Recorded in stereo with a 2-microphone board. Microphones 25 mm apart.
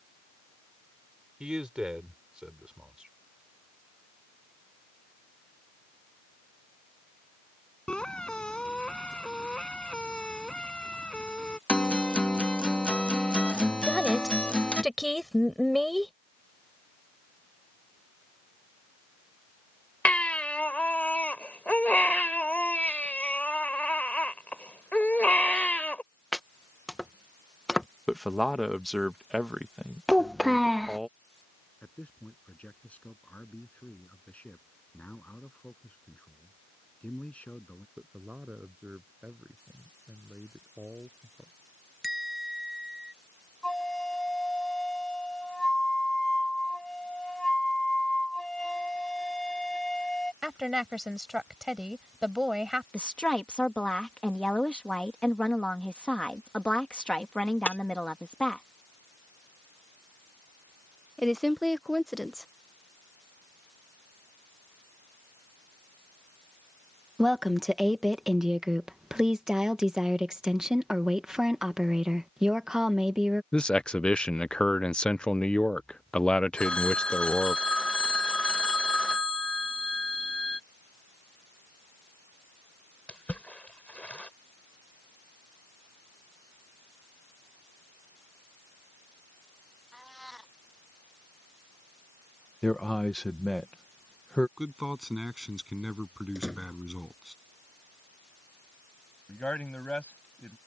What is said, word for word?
"He is dead," said this monster. Done it? To Keith? M me? But Falada observed everything. All At this point, projectoscope R B three of the ship, now out of focus control, dimly showed the... But Falada observed everything and laid it all to heart. After Nackerson struck Teddy, the boy half... The stripes are black and yellowish-white and run along his sides, a black stripe running down the middle of his back. It is simply a coincidence. Welcome to eight bit India Group. Please dial desired extension or wait for an operator. Your call may be... Re this exhibition occurred in central New York, a latitude in which the aurora... Their eyes had met. Her good thoughts and actions can never produce bad results. Regarding the rest, it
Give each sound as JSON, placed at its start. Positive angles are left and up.
{"t": 1.4, "sound": "a man speaking", "side_deg": -40}
{"t": 7.9, "sound": "a squeak", "side_deg": 45}
{"t": 11.7, "sound": "a guitar", "side_deg": 45}
{"t": 13.8, "sound": "a woman speaking", "side_deg": 5}
{"t": 20.1, "sound": "a baby crying", "side_deg": 75}
{"t": 26.3, "sound": "chopping", "side_deg": 10}
{"t": 28.1, "sound": "a man speaking", "side_deg": -10}
{"t": 30.1, "sound": "a child speaking", "side_deg": 0}
{"t": 31.8, "sound": "a man speaking", "side_deg": 75}
{"t": 38.0, "sound": "a man speaking", "side_deg": -80}
{"t": 42.0, "sound": "a bell", "side_deg": -20}
{"t": 43.6, "sound": "a flute", "side_deg": 30}
{"t": 50.4, "sound": "a woman speaking", "side_deg": -30}
{"t": 52.9, "sound": "a woman speaking", "side_deg": 45}
{"t": 57.6, "sound": "breaking glass", "side_deg": 80}
{"t": 61.2, "sound": "a woman speaking", "side_deg": 20}
{"t": 67.2, "sound": "a woman speaking", "side_deg": -30}
{"t": 73.5, "sound": "a man speaking", "side_deg": 40}
{"t": 76.6, "sound": "a phone ringing", "side_deg": 50}
{"t": 83.1, "sound": "a splash", "side_deg": 60}
{"t": 89.9, "sound": "a cat meowing", "side_deg": -10}
{"t": 92.6, "sound": "a man speaking", "side_deg": 35}
{"t": 94.6, "sound": "a man speaking", "side_deg": -25}
{"t": 96.3, "sound": "a door slam", "side_deg": -15}
{"t": 99.3, "sound": "a man speaking", "side_deg": 60}